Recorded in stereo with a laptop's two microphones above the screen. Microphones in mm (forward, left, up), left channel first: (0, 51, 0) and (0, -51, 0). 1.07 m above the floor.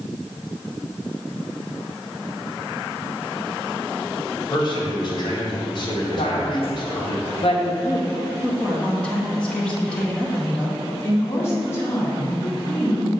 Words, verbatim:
person who is trained to consider this action is not. But for quite a long time, it scarcely take up any. In course of time,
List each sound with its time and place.
4.4 s a man speaking: 45° left (ahead or behind), 1.6 m
6.2 s a man speaking: 65° left (ahead or behind), 1.0 m
7.8 s a woman speaking: 10° left (ahead or behind), 1.5 m
11.0 s a woman speaking: 25° left (ahead or behind), 2.0 m